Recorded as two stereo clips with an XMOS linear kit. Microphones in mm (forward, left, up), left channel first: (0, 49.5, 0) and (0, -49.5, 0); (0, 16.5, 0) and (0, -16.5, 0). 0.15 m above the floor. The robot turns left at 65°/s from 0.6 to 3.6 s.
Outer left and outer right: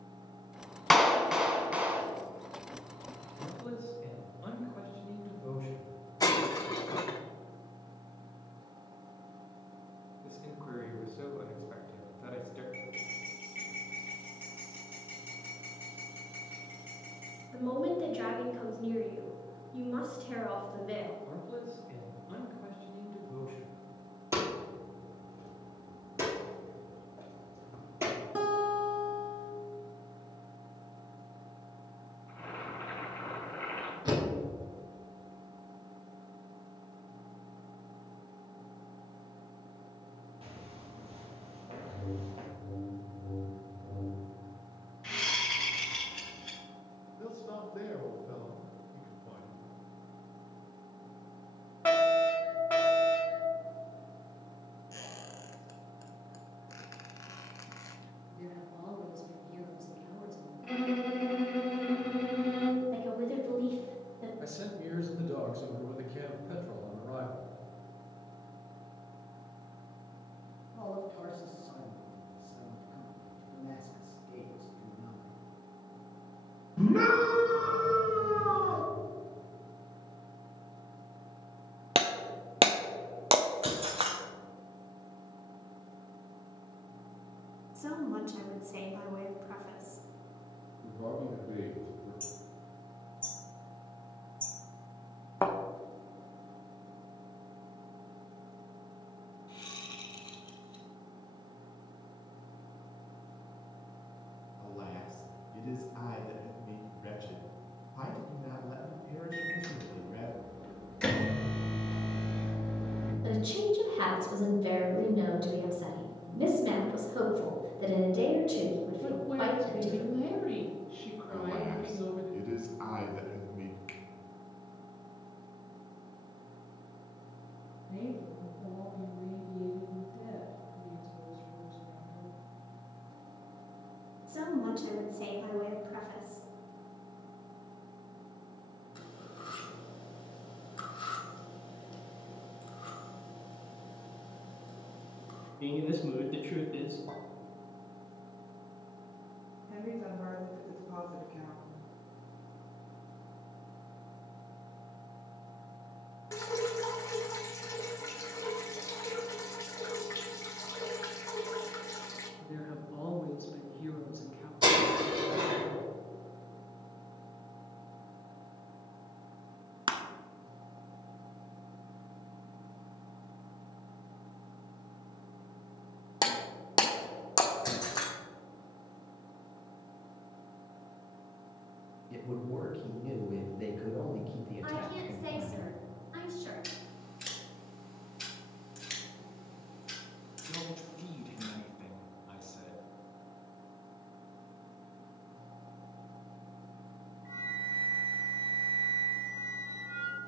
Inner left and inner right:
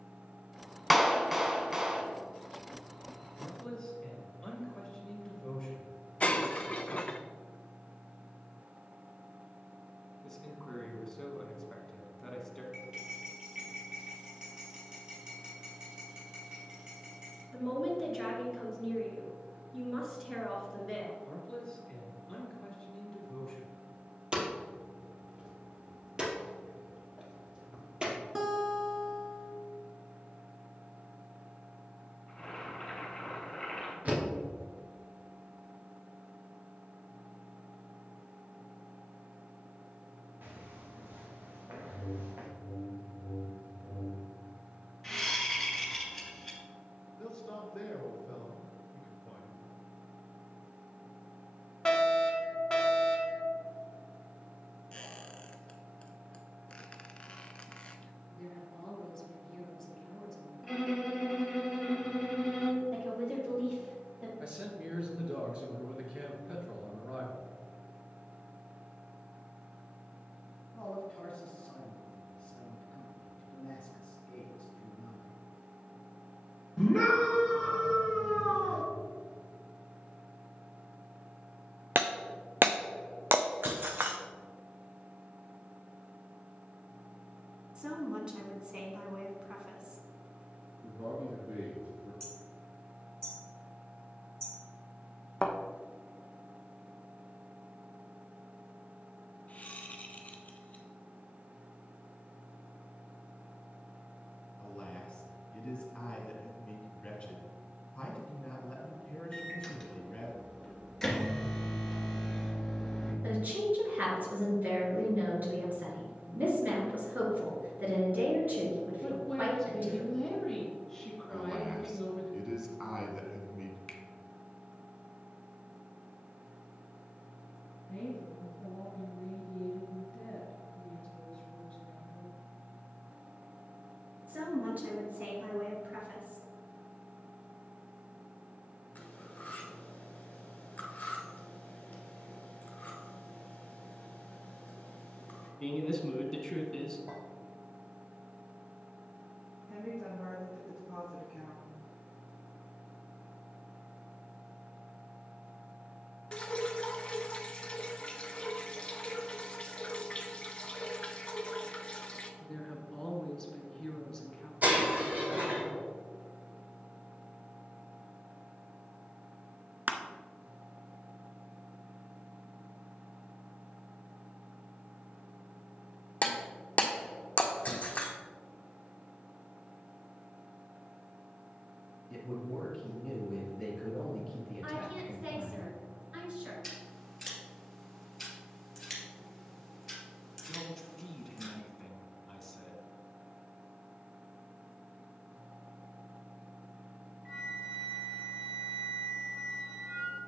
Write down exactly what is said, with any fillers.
Ruthless and unquestioning devotion. This inquiry was so unexpected that I stared. The moment the dragon comes near you, you must tear off the veil. Artless and unquestioning devotion. They'll stop there, old fellow, he confided. There have always been heroes and cowards among them. Like a withered leaf that... I sent Mears and the dogs over with a can of petrol on arrival. All of Tarsus' signboard will send company to Damascus, eight to nine. No! So much I would say by way of preface. Bobby obeys. Alas, it is I that have made you wretched. Why did you not let me perish miserably rather? But a change of habits was invariably known to be upsetting. Miss Mapp was hopeful that in a day or two he would but feel quite a different... Larry? She cried, Alas, looking over the... It is I that have made... Nathan will all be radiated and dead, Leah's voice rose around her. So much I would say by way of preface. Being in this mood, the truth is... Henry Dunbar looked at the deposit account. There have always been heroes and cowards. It would work, he knew, if they could only keep the attack confined. I can't say, sir. I'm sure. Don't feed him anything, I said.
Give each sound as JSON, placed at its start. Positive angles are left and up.
{"t": 0.9, "sound": "a clap", "side_deg": 0, "distance_m": 0.8}
{"t": 3.4, "sound": "a man speaking", "side_deg": 30, "distance_m": 3.0}
{"t": 6.2, "sound": "breaking glass", "side_deg": 35, "distance_m": 0.6}
{"t": 10.2, "sound": "a man speaking", "side_deg": 15, "distance_m": 1.2}
{"t": 12.7, "sound": "cutlery clinking", "side_deg": -20, "distance_m": 2.0}
{"t": 17.5, "sound": "a woman speaking", "side_deg": -10, "distance_m": 2.5}
{"t": 21.2, "sound": "a man speaking", "side_deg": 20, "distance_m": 2.0}
{"t": 24.3, "sound": "hammering", "side_deg": -30, "distance_m": 2.0}
{"t": 28.4, "sound": "a guitar", "side_deg": -15, "distance_m": 1.1}
{"t": 32.3, "sound": "boiling", "side_deg": 20, "distance_m": 2.5}
{"t": 34.0, "sound": "a door slam", "side_deg": -45, "distance_m": 2.0}
{"t": 40.4, "sound": "footsteps", "side_deg": -70, "distance_m": 2.5}
{"t": 41.9, "sound": "a whoosh", "side_deg": -60, "distance_m": 3.0}
{"t": 45.0, "sound": "a whoosh", "side_deg": 5, "distance_m": 2.5}
{"t": 47.2, "sound": "a man speaking", "side_deg": 25, "distance_m": 2.0}
{"t": 51.9, "sound": "a fire alarm", "side_deg": 15, "distance_m": 2.0}
{"t": 54.9, "sound": "a squeak", "side_deg": 35, "distance_m": 0.6}
{"t": 58.3, "sound": "a woman speaking", "side_deg": 5, "distance_m": 3.0}
{"t": 60.6, "sound": "a violin", "side_deg": -5, "distance_m": 2.5}
{"t": 62.9, "sound": "a woman speaking", "side_deg": -25, "distance_m": 3.0}
{"t": 64.4, "sound": "a man speaking", "side_deg": -30, "distance_m": 2.0}
{"t": 70.7, "sound": "a man speaking", "side_deg": 25, "distance_m": 1.5}
{"t": 76.8, "sound": "a scream", "side_deg": -10, "distance_m": 2.0}
{"t": 82.0, "sound": "breaking glass", "side_deg": -75, "distance_m": 0.8}
{"t": 87.8, "sound": "a woman speaking", "side_deg": -25, "distance_m": 1.4}
{"t": 90.8, "sound": "a man speaking", "side_deg": -70, "distance_m": 3.5}
{"t": 92.2, "sound": "hammering", "side_deg": 20, "distance_m": 2.5}
{"t": 95.4, "sound": "a thud", "side_deg": 20, "distance_m": 0.9}
{"t": 99.5, "sound": "a whoosh", "side_deg": 45, "distance_m": 1.1}
{"t": 104.6, "sound": "a man speaking", "side_deg": 35, "distance_m": 2.0}
{"t": 109.3, "sound": "a microwave", "side_deg": 10, "distance_m": 1.8}
{"t": 113.2, "sound": "a woman speaking", "side_deg": -55, "distance_m": 3.0}
{"t": 119.0, "sound": "a woman speaking", "side_deg": 15, "distance_m": 1.9}
{"t": 121.3, "sound": "a man speaking", "side_deg": -15, "distance_m": 1.2}
{"t": 123.9, "sound": "a finger snap", "side_deg": 25, "distance_m": 0.9}
{"t": 127.9, "sound": "a woman speaking", "side_deg": 35, "distance_m": 1.9}
{"t": 134.3, "sound": "a woman speaking", "side_deg": -55, "distance_m": 2.5}
{"t": 138.9, "sound": "cutlery clinking", "side_deg": 50, "distance_m": 1.4}
{"t": 145.6, "sound": "a man speaking", "side_deg": 20, "distance_m": 1.0}
{"t": 147.1, "sound": "a clink", "side_deg": -60, "distance_m": 1.9}
{"t": 149.7, "sound": "a woman speaking", "side_deg": -30, "distance_m": 1.7}
{"t": 156.3, "sound": "dripping", "side_deg": 30, "distance_m": 0.7}
{"t": 162.4, "sound": "a woman speaking", "side_deg": 20, "distance_m": 1.4}
{"t": 164.6, "sound": "breaking glass", "side_deg": -55, "distance_m": 3.5}
{"t": 169.9, "sound": "crushing", "side_deg": -55, "distance_m": 0.7}
{"t": 176.2, "sound": "breaking glass", "side_deg": 45, "distance_m": 1.3}
{"t": 182.1, "sound": "a man speaking", "side_deg": 0, "distance_m": 3.0}
{"t": 184.6, "sound": "a woman speaking", "side_deg": -35, "distance_m": 2.0}
{"t": 186.6, "sound": "scissors", "side_deg": 5, "distance_m": 2.5}
{"t": 190.5, "sound": "a man speaking", "side_deg": 10, "distance_m": 1.1}
{"t": 197.2, "sound": "a flute", "side_deg": -30, "distance_m": 3.0}